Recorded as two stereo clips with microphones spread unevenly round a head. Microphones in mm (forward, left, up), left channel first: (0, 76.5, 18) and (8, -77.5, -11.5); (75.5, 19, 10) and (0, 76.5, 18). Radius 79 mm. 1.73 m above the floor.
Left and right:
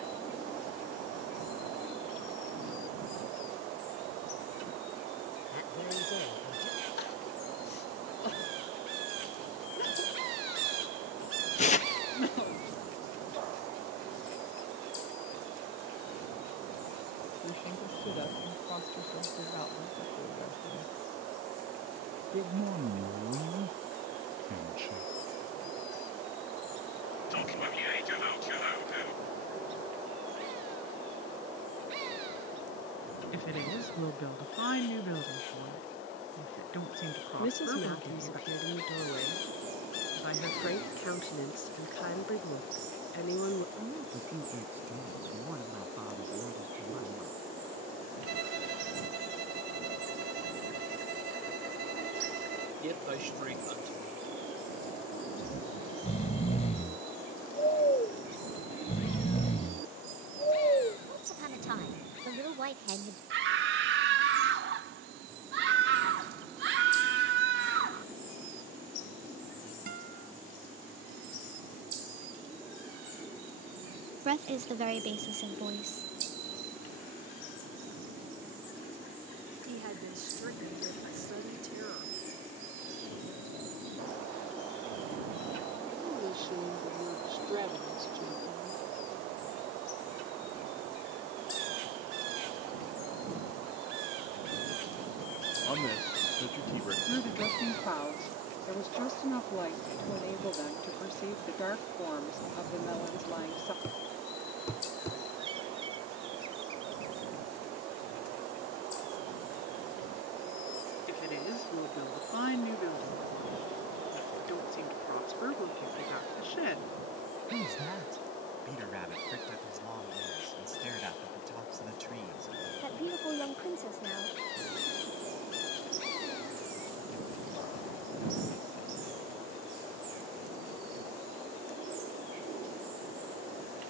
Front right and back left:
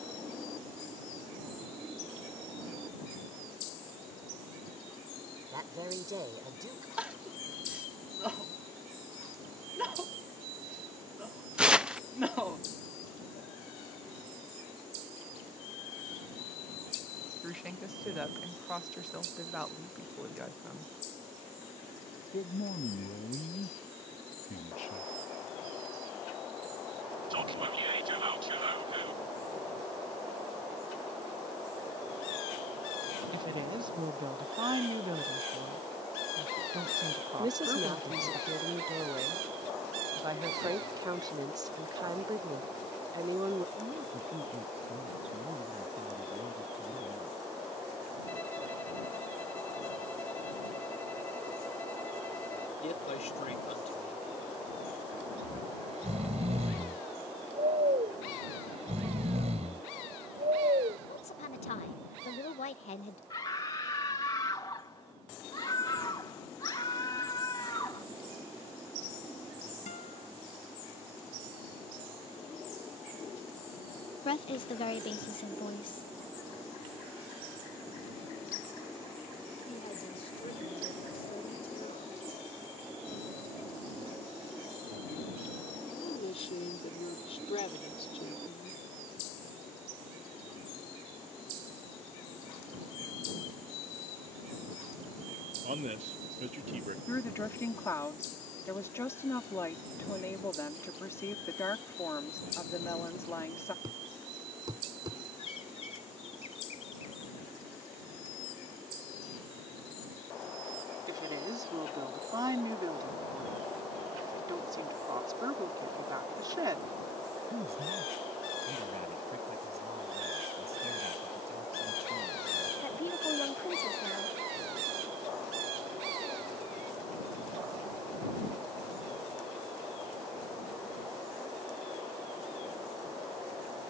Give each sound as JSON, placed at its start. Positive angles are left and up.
{"t": 5.5, "sound": "a man speaking", "azimuth_deg": 95}
{"t": 7.0, "sound": "crying", "azimuth_deg": 65}
{"t": 11.6, "sound": "tearing paper", "azimuth_deg": 65}
{"t": 17.4, "sound": "a woman speaking", "azimuth_deg": 65}
{"t": 22.3, "sound": "a man speaking", "azimuth_deg": -55}
{"t": 27.3, "sound": "whispering", "azimuth_deg": 110}
{"t": 33.3, "sound": "a woman speaking", "azimuth_deg": 105}
{"t": 37.4, "sound": "a woman speaking", "azimuth_deg": 95}
{"t": 43.8, "sound": "a woman speaking", "azimuth_deg": -165}
{"t": 48.3, "sound": "a violin", "azimuth_deg": -120}
{"t": 52.8, "sound": "a man speaking", "azimuth_deg": -45}
{"t": 55.4, "sound": "snoring", "azimuth_deg": 145}
{"t": 61.1, "sound": "a woman speaking", "azimuth_deg": -50}
{"t": 63.3, "sound": "a scream", "azimuth_deg": -110}
{"t": 69.9, "sound": "a guitar", "azimuth_deg": -50}
{"t": 74.2, "sound": "a woman speaking", "azimuth_deg": -40}
{"t": 79.7, "sound": "a woman speaking", "azimuth_deg": -95}
{"t": 86.0, "sound": "a woman speaking", "azimuth_deg": -20}
{"t": 95.6, "sound": "a man speaking", "azimuth_deg": 165}
{"t": 97.1, "sound": "a woman speaking", "azimuth_deg": 25}
{"t": 103.8, "sound": "a thud", "azimuth_deg": 145}
{"t": 105.4, "sound": "a bird", "azimuth_deg": -25}
{"t": 111.1, "sound": "a woman speaking", "azimuth_deg": 95}
{"t": 117.5, "sound": "a man speaking", "azimuth_deg": -175}
{"t": 122.8, "sound": "a woman speaking", "azimuth_deg": 30}